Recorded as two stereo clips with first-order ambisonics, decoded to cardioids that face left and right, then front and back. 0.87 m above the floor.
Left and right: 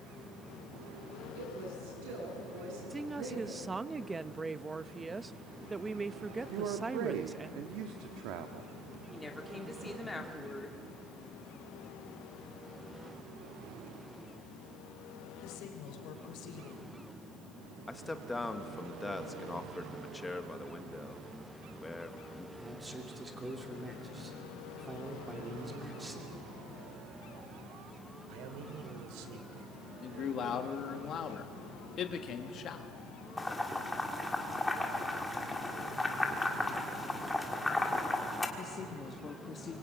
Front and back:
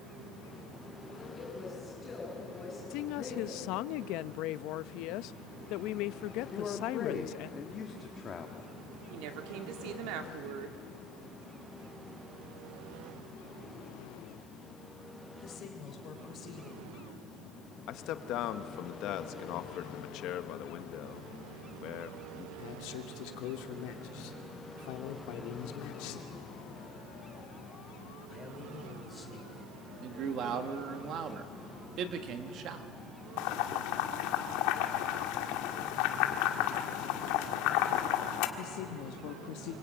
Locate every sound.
1.4 s a woman speaking: 75° right, 9.5 m
2.9 s a woman speaking: 15° right, 0.5 m
6.5 s a man speaking: 65° right, 1.3 m
9.1 s a woman speaking: 170° left, 1.8 m
15.4 s a woman speaking: 60° left, 3.5 m
17.9 s a man speaking: 15° left, 1.1 m
22.6 s a man speaking: 10° right, 2.5 m
28.3 s a man speaking: 80° right, 3 m
30.0 s a man speaking: 140° left, 1.5 m
33.4 s boiling: 10° left, 1.7 m
38.6 s a woman speaking: 25° left, 1.1 m